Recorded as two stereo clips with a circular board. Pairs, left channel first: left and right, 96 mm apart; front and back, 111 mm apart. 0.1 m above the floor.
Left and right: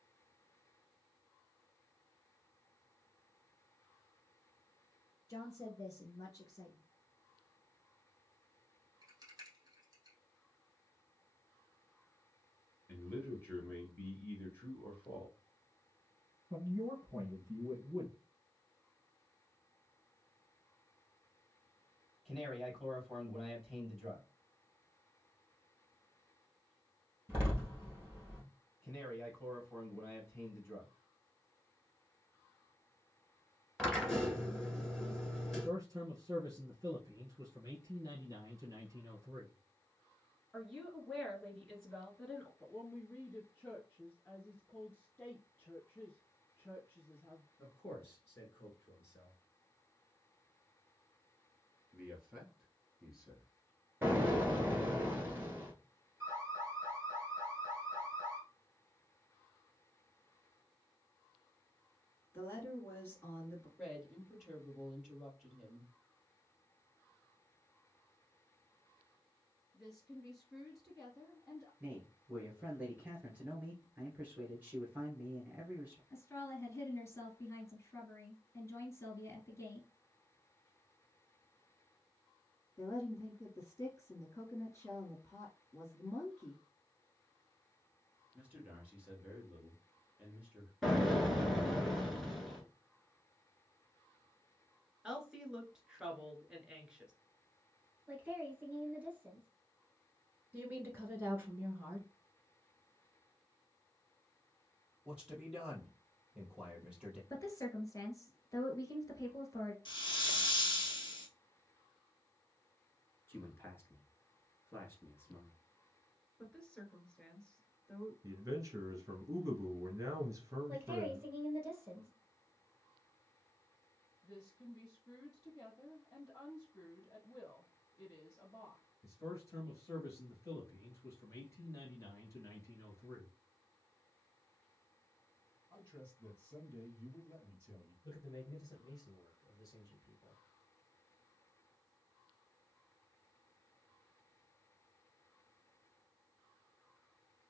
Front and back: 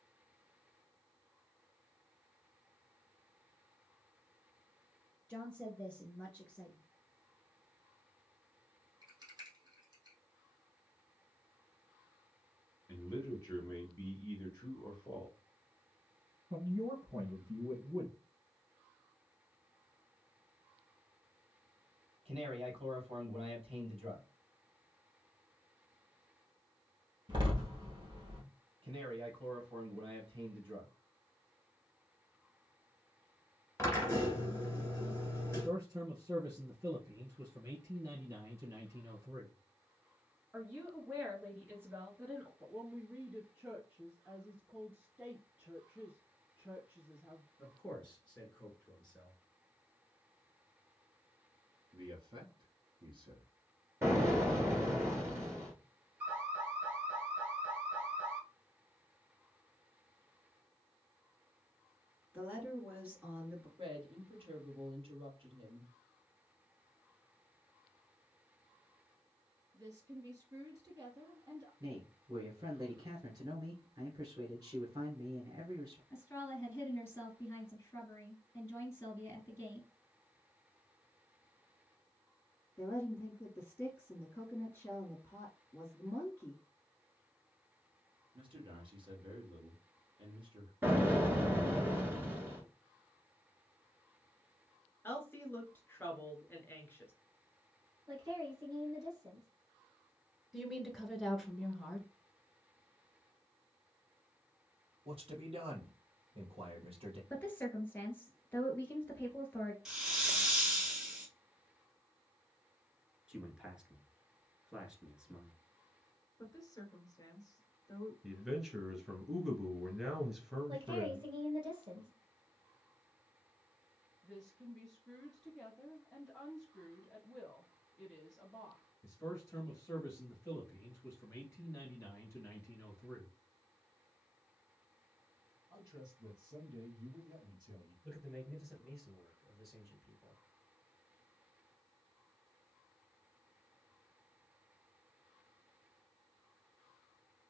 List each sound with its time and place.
5.3 s a woman speaking: 70° left, 1.2 m
9.0 s a rattle: 135° right, 2.5 m
12.9 s a man speaking: 40° left, 1.4 m
16.5 s a man speaking: 135° right, 2 m
22.2 s a man speaking: straight behind, 2.5 m
27.3 s a door slam: 145° right, 2 m
28.8 s a man speaking: 160° left, 2 m
33.8 s a drill: 5° left, 1.8 m
35.5 s a man speaking: 130° right, 1.9 m
40.5 s a woman speaking: 165° left, 1.7 m
42.6 s a woman speaking: 120° left, 1.3 m
47.6 s a man speaking: 65° left, 1.5 m
51.9 s a man speaking: straight behind, 1.6 m
54.0 s an explosion: 140° right, 1.5 m
56.2 s an alarm: 125° right, 1.7 m
62.3 s a woman speaking: 120° left, 1.8 m
63.8 s a woman speaking: 170° right, 2.5 m
69.7 s a woman speaking: 175° left, 1.8 m
71.8 s a man speaking: 155° right, 1.7 m
76.1 s a woman speaking: 50° left, 1.6 m
82.8 s a woman speaking: 55° left, 1.8 m
88.3 s a man speaking: 160° right, 2.5 m
90.8 s an explosion: straight behind, 1.3 m
95.0 s a woman speaking: 25° right, 1.3 m
98.1 s a woman speaking: 155° right, 1.9 m
100.5 s a woman speaking: 95° right, 1.2 m
105.0 s a man speaking: 170° right, 2.5 m
107.3 s a woman speaking: 60° left, 1.4 m
109.8 s a hiss: 95° left, 1.2 m
113.3 s a man speaking: 110° left, 1.2 m
116.4 s a woman speaking: 15° left, 1.3 m
118.2 s a man speaking: 95° right, 1.3 m
120.7 s a woman speaking: 150° right, 2.0 m
124.2 s a woman speaking: 85° left, 1.3 m
129.0 s a man speaking: 55° left, 1.4 m
135.7 s a man speaking: 145° right, 2.5 m
138.0 s a man speaking: 85° left, 2.0 m